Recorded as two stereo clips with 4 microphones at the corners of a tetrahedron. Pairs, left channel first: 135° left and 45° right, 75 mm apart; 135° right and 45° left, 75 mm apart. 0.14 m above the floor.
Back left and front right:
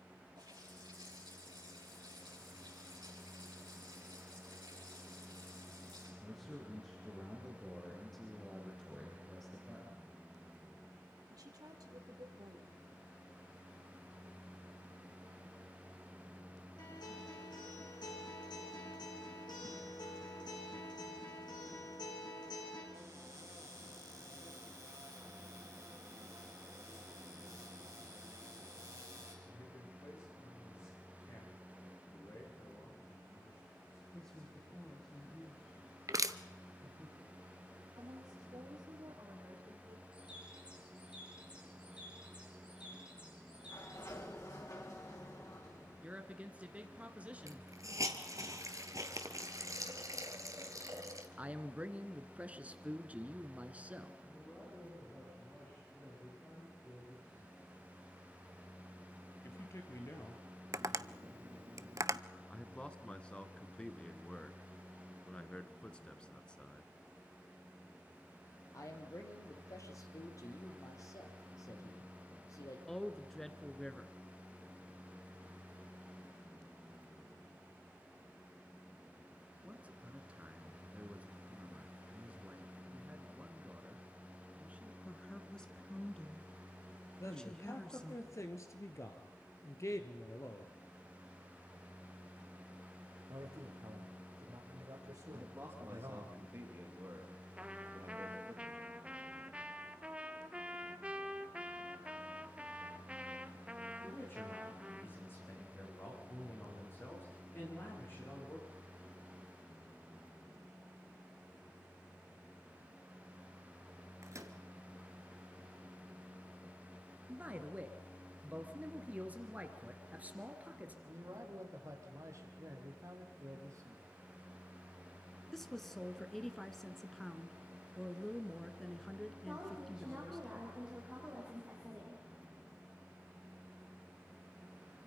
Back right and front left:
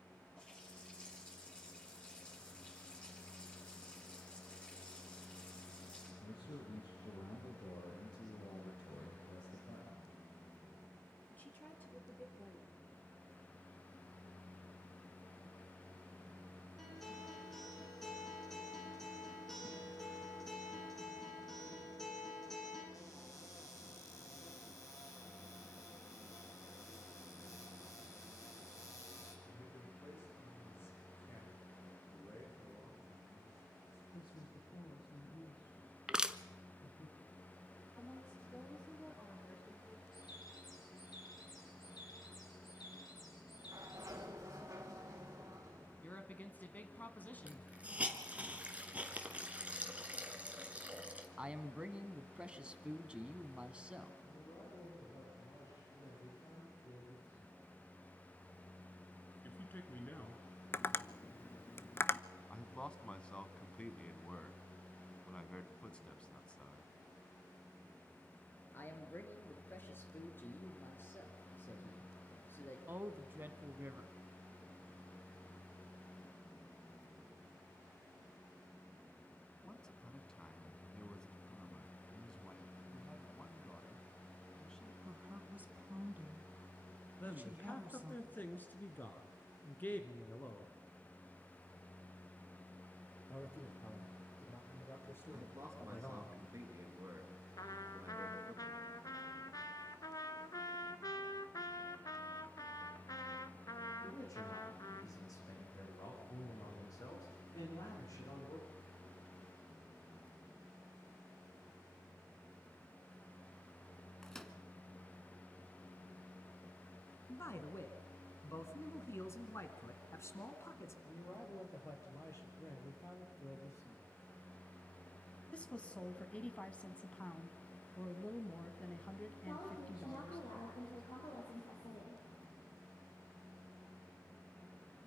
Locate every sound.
0.4 s a running tap: 60° right, 7.5 m
6.2 s a man speaking: 140° right, 5 m
11.3 s a woman speaking: 70° right, 4 m
16.8 s a guitar: 140° left, 8.5 m
22.9 s a cupboard door: 95° right, 5.5 m
29.4 s a man speaking: 170° left, 8.5 m
34.1 s a woman speaking: 140° right, 4.5 m
36.1 s crushing: 30° right, 0.9 m
38.0 s a woman speaking: 60° right, 6 m
40.1 s a bird: 120° right, 7 m
43.5 s a sliding door: 95° left, 5 m
46.0 s a woman speaking: 95° right, 1.5 m
47.5 s a hiss: 20° right, 2.0 m
51.4 s a man speaking: 5° right, 1.3 m
54.2 s a man speaking: 155° right, 9.5 m
59.4 s a man speaking: 170° left, 2.5 m
60.7 s tapping: 80° right, 0.6 m
62.5 s a man speaking: 175° right, 1.1 m
68.7 s a man speaking: 170° left, 3 m
72.9 s a man speaking: 60° left, 1.2 m
79.6 s a man speaking: 75° right, 1.7 m
85.0 s a woman speaking: 70° left, 1.6 m
87.2 s a man speaking: 170° left, 2.0 m
93.3 s a man speaking: 75° right, 6.5 m
95.3 s a man speaking: 5° left, 3 m
97.6 s a trumpet: 115° right, 1.1 m
104.0 s a man speaking: 170° right, 9.5 m
114.2 s a microwave: 55° right, 1.8 m
117.3 s a man speaking: 105° right, 1.9 m
121.0 s a man speaking: 85° right, 4.5 m
125.5 s a woman speaking: 150° right, 1.3 m
129.5 s a woman speaking: 120° right, 6 m